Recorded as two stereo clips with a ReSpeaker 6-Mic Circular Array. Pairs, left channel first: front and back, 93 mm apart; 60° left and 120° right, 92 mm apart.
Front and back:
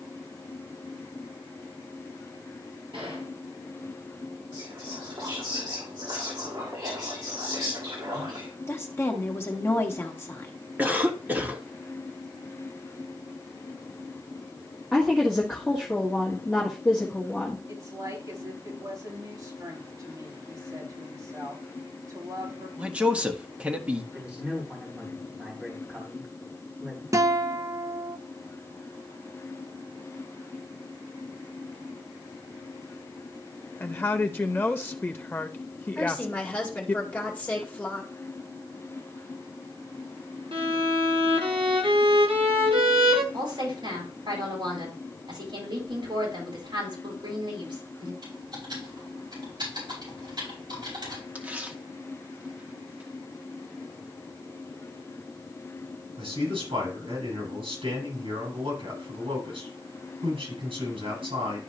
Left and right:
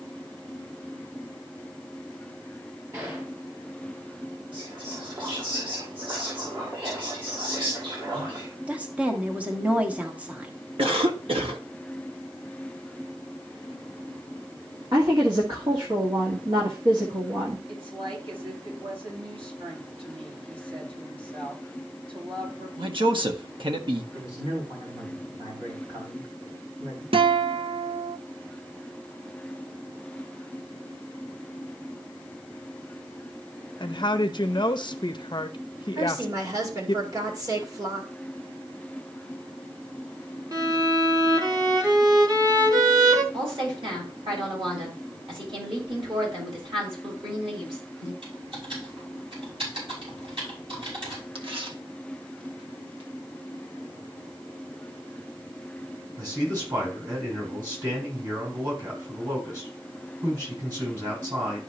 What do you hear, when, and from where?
2.9 s a gunshot: 175° right, 3 m
4.5 s whispering: 150° right, 1.9 m
8.7 s a woman speaking: 50° right, 1.2 m
10.8 s a cough: 110° right, 1.5 m
14.9 s a woman speaking: 85° right, 1.5 m
17.7 s a woman speaking: 130° right, 4.5 m
22.8 s a man speaking: 105° right, 1.3 m
24.1 s a man speaking: 105° right, 4 m
27.1 s a guitar: 130° right, 0.6 m
33.8 s a woman speaking: 60° left, 0.6 m
36.0 s a woman speaking: 75° right, 2.5 m
40.5 s a violin: 170° right, 1.0 m
43.3 s a woman speaking: 145° right, 6 m
48.2 s typing on a keyboard: 145° right, 5 m
51.4 s tearing paper: 105° right, 1.5 m
56.2 s a man speaking: 165° right, 6 m